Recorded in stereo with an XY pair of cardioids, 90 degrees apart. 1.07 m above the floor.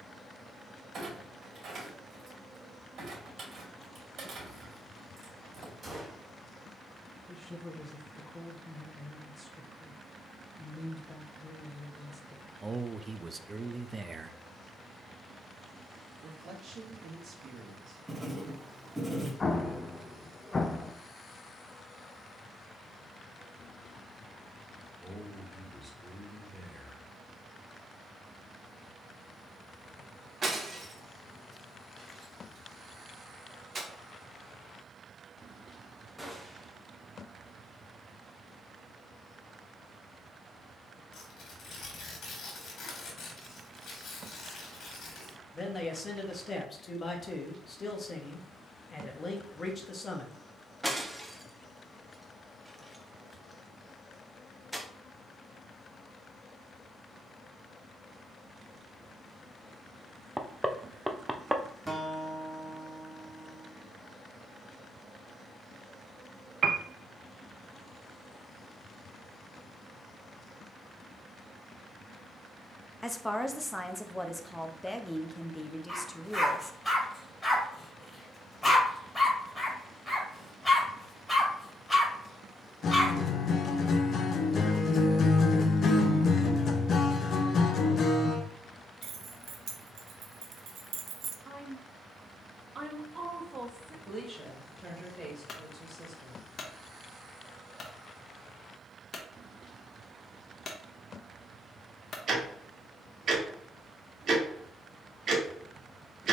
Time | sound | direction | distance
0.9 | a clunk | 60° right | 2.5 m
5.8 | a gunshot | 25° right | 2.5 m
7.3 | a woman speaking | 10° left | 1.0 m
12.6 | a man speaking | 30° right | 0.5 m
16.2 | a man speaking | 55° right | 1.4 m
18.1 | writing | 15° right | 1.9 m
19.4 | an explosion | 35° left | 0.6 m
25.0 | a man speaking | 5° left | 2.0 m
30.4 | breaking glass | 45° right | 1.4 m
36.2 | a gunshot | 10° right | 1.2 m
41.1 | tearing paper | 70° left | 1.9 m
45.5 | a man speaking | 40° left | 1.3 m
50.8 | breaking glass | 5° right | 0.9 m
60.4 | knocking | 5° right | 0.7 m
61.9 | a guitar | 5° right | 1.2 m
66.6 | a piano | 60° right | 0.5 m
73.0 | a woman speaking | 10° left | 0.8 m
75.9 | a dog barking | 10° left | 2 m
82.8 | a guitar | 55° left | 0.6 m
89.0 | keys jangling | 70° right | 0.7 m
91.5 | a woman speaking | 35° right | 1.1 m
94.1 | a woman speaking | 5° right | 2.5 m
95.5 | a clunk | 50° left | 1.1 m
102.3 | ticking | 60° right | 1.4 m